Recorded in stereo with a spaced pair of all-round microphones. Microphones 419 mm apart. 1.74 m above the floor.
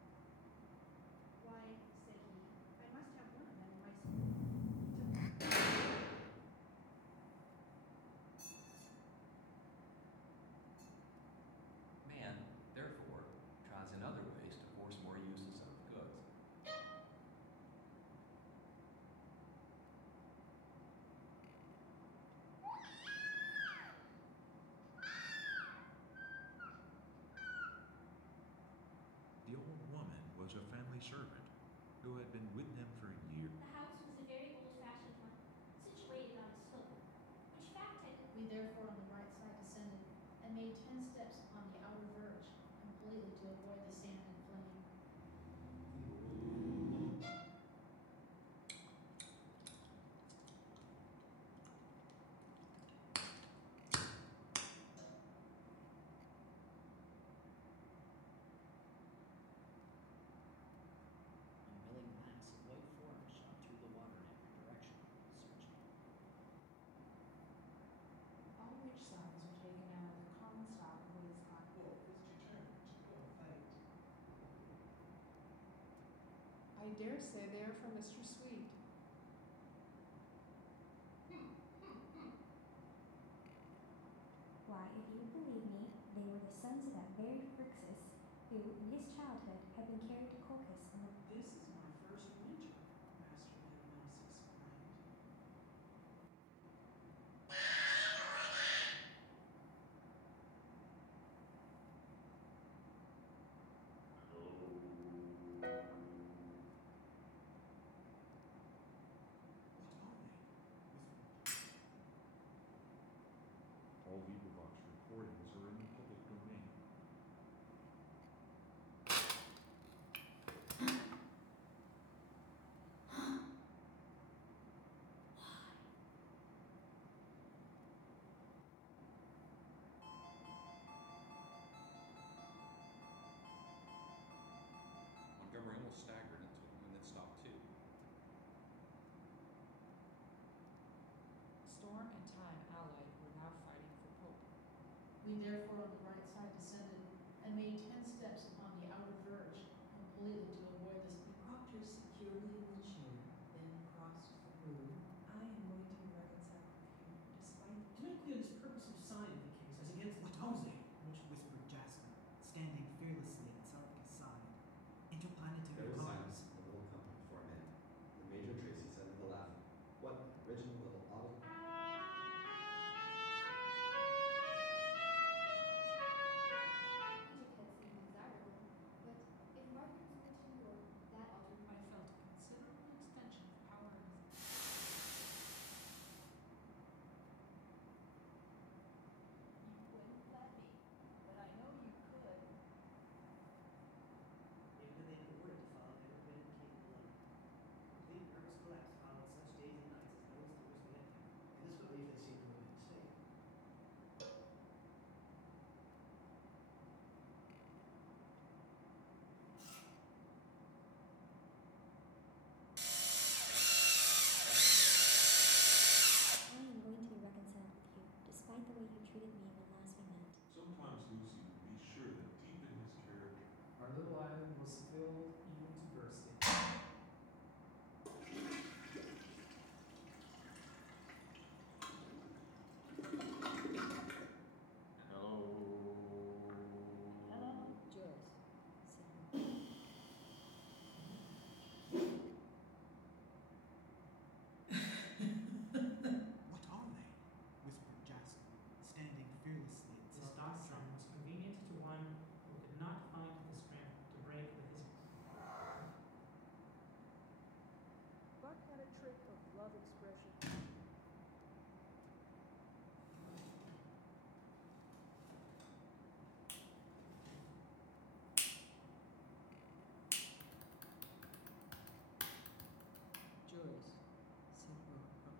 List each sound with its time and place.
1.4 s a woman speaking: 10° left (ahead or behind), 1.0 m
4.0 s a phone buzzing: 55° left (ahead or behind), 0.5 m
5.4 s a door slam: 25° left (ahead or behind), 0.6 m
8.4 s a squeak: 50° left (ahead or behind), 3.5 m
12.1 s a man speaking: 80° right, 1.0 m
16.6 s a violin: 5° right (ahead or behind), 1.8 m
22.6 s a baby crying: centre (ahead or behind), 0.7 m
29.4 s a man speaking: 40° right (ahead or behind), 0.6 m
33.6 s a woman speaking: 70° left (ahead or behind), 1.3 m
38.3 s a woman speaking: 25° left (ahead or behind), 4 m
45.0 s laughter: 25° left (ahead or behind), 2.5 m
47.2 s a violin: 60° left (ahead or behind), 3 m
48.7 s chewing: 55° right (ahead or behind), 0.7 m
55.0 s a cowbell: 75° left (ahead or behind), 1.8 m
61.7 s a man speaking: 15° right (ahead or behind), 1.0 m
68.6 s a woman speaking: 15° left (ahead or behind), 2 m
71.7 s a woman speaking: 45° left (ahead or behind), 4 m
74.3 s a splash: 45° right (ahead or behind), 0.5 m
76.8 s a woman speaking: 10° left (ahead or behind), 1.0 m
81.3 s laughter: 20° left (ahead or behind), 4 m
84.7 s a woman speaking: 60° left (ahead or behind), 0.6 m
91.2 s a woman speaking: 70° left (ahead or behind), 4 m
97.5 s a shout: 5° right (ahead or behind), 1.2 m
104.2 s singing: 5° left (ahead or behind), 1.8 m
105.6 s a piano: 25° right (ahead or behind), 0.6 m
109.8 s a man speaking: 20° right (ahead or behind), 1.6 m
111.5 s breaking glass: 55° left (ahead or behind), 3 m
114.0 s a man speaking: 5° left (ahead or behind), 0.6 m
119.1 s crushing: 40° right (ahead or behind), 0.5 m
120.8 s a gasp: 15° left (ahead or behind), 1.9 m
125.3 s whispering: 60° left (ahead or behind), 4 m
130.0 s a ringtone: 5° left (ahead or behind), 1.7 m
135.4 s a man speaking: 25° right (ahead or behind), 0.8 m
141.7 s a woman speaking: 10° left (ahead or behind), 0.7 m
145.2 s a woman speaking: 75° left (ahead or behind), 3 m
151.2 s a woman speaking: 5° left (ahead or behind), 3 m
155.3 s a woman speaking: centre (ahead or behind), 3 m
157.9 s a man speaking: centre (ahead or behind), 3 m
160.2 s a man speaking: 40° right (ahead or behind), 0.8 m
165.8 s a man speaking: 30° left (ahead or behind), 3.5 m
171.4 s a trumpet: 35° left (ahead or behind), 2 m
177.3 s a woman speaking: 20° left (ahead or behind), 3.5 m
181.7 s a woman speaking: 45° right (ahead or behind), 1.0 m
184.3 s frying: 55° left (ahead or behind), 4 m
189.6 s a woman speaking: 85° left, 0.7 m
194.8 s a man speaking: 5° right (ahead or behind), 1.7 m
201.5 s a man speaking: 35° right (ahead or behind), 2 m
204.2 s a cowbell: 80° right, 0.6 m
209.6 s chewing: 60° left (ahead or behind), 1.7 m
212.8 s a drill: 25° right (ahead or behind), 0.6 m
216.5 s a woman speaking: 15° right (ahead or behind), 0.6 m
220.5 s a man speaking: 20° left (ahead or behind), 3 m
223.8 s a man speaking: 35° left (ahead or behind), 2 m
226.4 s a clap: 65° left (ahead or behind), 4 m
228.1 s a toilet flushing: centre (ahead or behind), 1.1 m
235.0 s singing: 55° left (ahead or behind), 0.7 m
237.8 s a woman speaking: 15° left (ahead or behind), 0.5 m
239.3 s a whoosh: 15° right (ahead or behind), 1.6 m
244.7 s a giggle: 40° right (ahead or behind), 1.2 m
246.5 s a man speaking: 60° right (ahead or behind), 0.8 m
250.1 s a man speaking: 40° right (ahead or behind), 1.5 m
254.9 s a cat meowing: 5° right (ahead or behind), 1.8 m
258.4 s a woman speaking: 10° right (ahead or behind), 0.5 m
260.4 s a door slam: 65° left (ahead or behind), 1.0 m
263.0 s a drawer: 60° right (ahead or behind), 2 m
266.5 s a clap: 5° left (ahead or behind), 0.6 m
270.4 s typing on a keyboard: 35° left (ahead or behind), 0.7 m
273.4 s a woman speaking: 35° left (ahead or behind), 0.6 m